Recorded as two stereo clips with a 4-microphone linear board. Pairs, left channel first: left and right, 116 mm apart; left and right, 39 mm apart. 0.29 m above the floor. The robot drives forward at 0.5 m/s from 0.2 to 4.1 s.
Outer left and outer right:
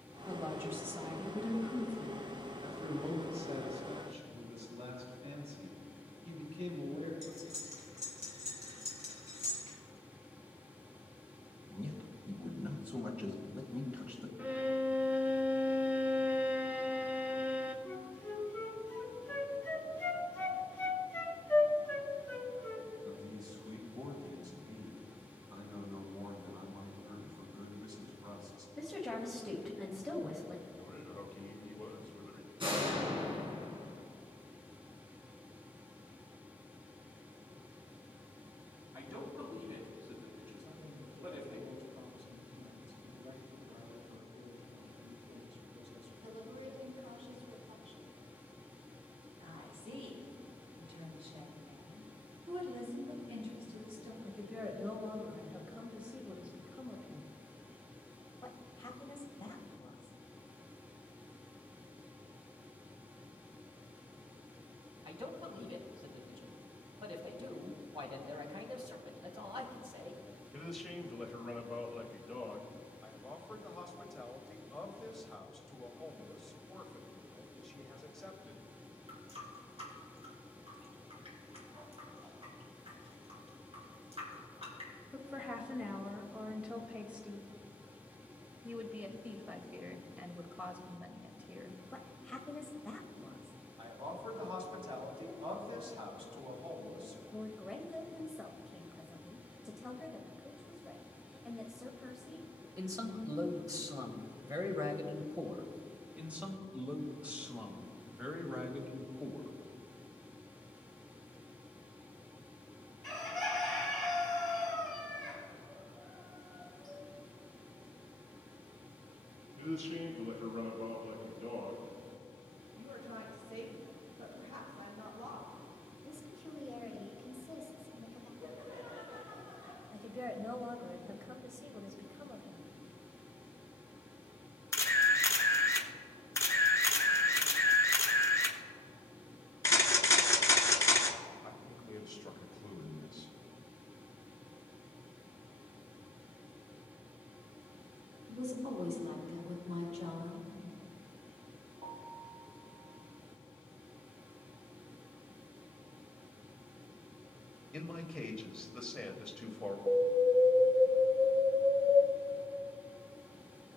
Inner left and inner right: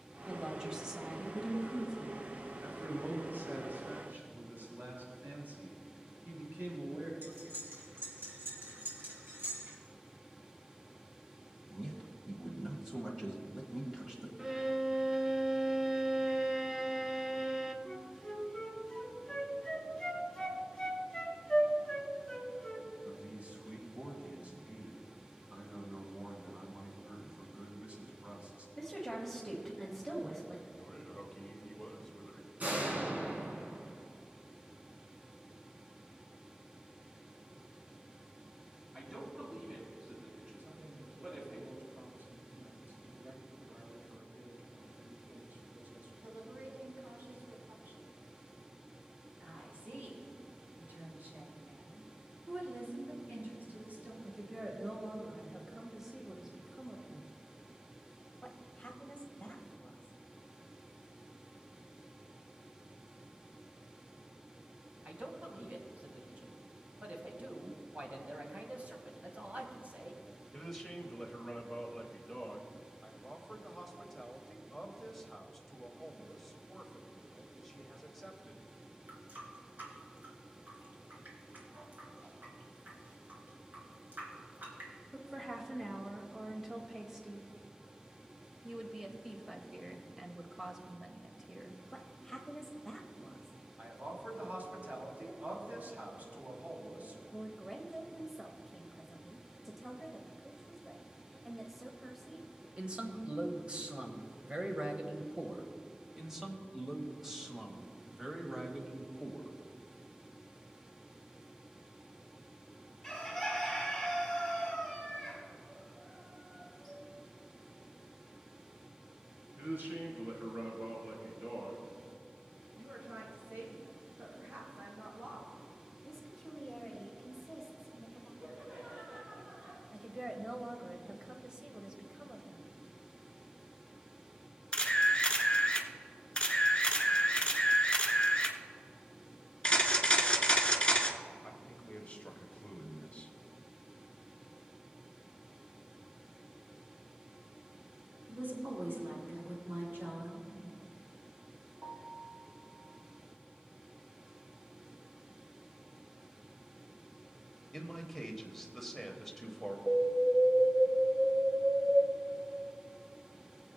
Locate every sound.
0.3 s a woman speaking: 20° right (ahead or behind), 1.2 m; by 2.2 s 15° right (ahead or behind), 1.9 m
2.6 s a man speaking: 70° right (ahead or behind), 4 m; by 7.1 s 65° right (ahead or behind), 4 m
7.2 s cutlery clinking: 75° right (ahead or behind), 3 m
11.7 s a man speaking: 15° right (ahead or behind), 1.4 m
14.4 s a violin: 15° right (ahead or behind), 0.6 m
17.9 s a flute: 15° left (ahead or behind), 2.5 m
23.1 s a man speaking: 35° right (ahead or behind), 2.5 m
28.8 s a woman speaking: centre (ahead or behind), 1.4 m
30.7 s a man speaking: 15° left (ahead or behind), 1.4 m
32.6 s a door slam: 45° right (ahead or behind), 2.0 m
38.9 s a man speaking: 20° right (ahead or behind), 3.5 m
40.6 s a man speaking: 60° right (ahead or behind), 3 m
46.2 s a woman speaking: 60° right (ahead or behind), 2.5 m
49.4 s a woman speaking: 50° right (ahead or behind), 4 m
54.2 s a woman speaking: 10° right (ahead or behind), 1.3 m
58.4 s a woman speaking: 35° left (ahead or behind), 1.4 m
65.0 s a man speaking: 45° right (ahead or behind), 1.6 m
70.5 s a man speaking: centre (ahead or behind), 1.0 m
73.0 s a man speaking: 5° left (ahead or behind), 1.1 m
79.1 s a running tap: 55° right (ahead or behind), 3 m
85.1 s a woman speaking: 10° right (ahead or behind), 1.5 m
88.6 s a woman speaking: 15° right (ahead or behind), 1.1 m
91.9 s a woman speaking: 5° left (ahead or behind), 1.0 m
93.8 s a man speaking: 50° right (ahead or behind), 2 m
97.3 s a woman speaking: 5° right (ahead or behind), 0.9 m
102.8 s a man speaking: 30° right (ahead or behind), 1.3 m
106.2 s a man speaking: 10° right (ahead or behind), 1.5 m
113.0 s a bird: centre (ahead or behind), 2.5 m
119.6 s a man speaking: 70° right (ahead or behind), 3 m
122.8 s a woman speaking: 65° right (ahead or behind), 3.5 m
126.0 s a woman speaking: centre (ahead or behind), 1.7 m
128.4 s laughter: 35° right (ahead or behind), 2.5 m
129.9 s a woman speaking: 25° right (ahead or behind), 1.0 m
134.7 s a camera shutter: 25° left (ahead or behind), 1.0 m
141.4 s a man speaking: 35° left (ahead or behind), 1.1 m
148.3 s a woman speaking: 70° right (ahead or behind), 4 m
151.8 s a piano: 85° right, 3.5 m
157.7 s a man speaking: 10° left (ahead or behind), 1.1 m
159.9 s an alarm: 40° right (ahead or behind), 1.1 m